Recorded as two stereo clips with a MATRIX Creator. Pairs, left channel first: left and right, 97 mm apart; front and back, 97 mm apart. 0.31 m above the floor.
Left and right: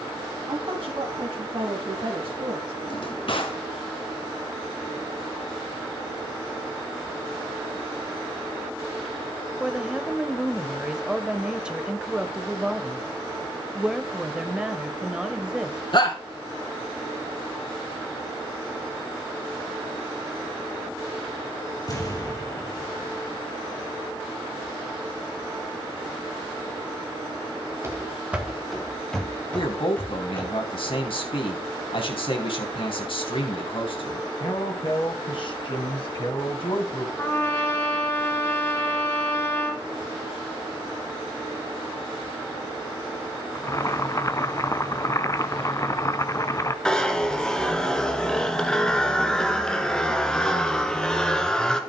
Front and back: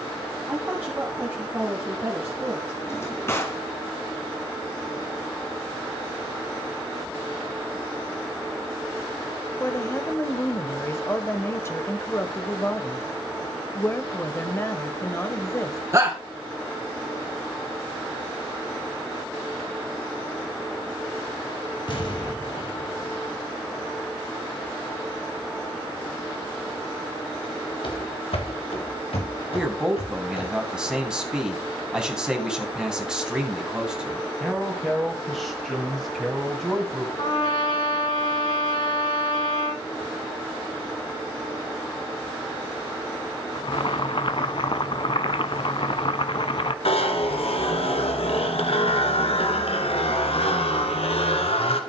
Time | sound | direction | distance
0.5 | a woman speaking | 115° right | 1.9 m
2.8 | a drawer | 65° left | 1.9 m
9.6 | a woman speaking | 20° right | 1.0 m
15.9 | a shout | 125° left | 3 m
21.9 | an explosion | 35° left | 3.5 m
27.8 | running footsteps | 30° right | 2.5 m
29.5 | a man speaking | 100° left | 2.5 m
34.4 | a man speaking | 90° left | 2 m
37.2 | a trumpet | 25° left | 3.5 m
43.5 | boiling | 30° left | 0.6 m
46.9 | a zipper | 5° left | 1.6 m